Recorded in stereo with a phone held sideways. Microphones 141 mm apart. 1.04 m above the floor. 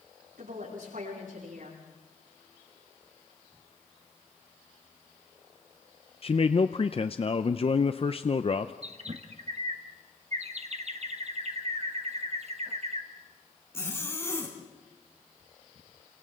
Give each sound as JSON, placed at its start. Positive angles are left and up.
{"t": 0.4, "sound": "a woman speaking", "side_deg": -80, "distance_m": 10.0}
{"t": 6.2, "sound": "a man speaking", "side_deg": 40, "distance_m": 0.6}
{"t": 8.8, "sound": "a bird", "side_deg": -50, "distance_m": 1.2}
{"t": 13.7, "sound": "a zipper", "side_deg": 20, "distance_m": 3.5}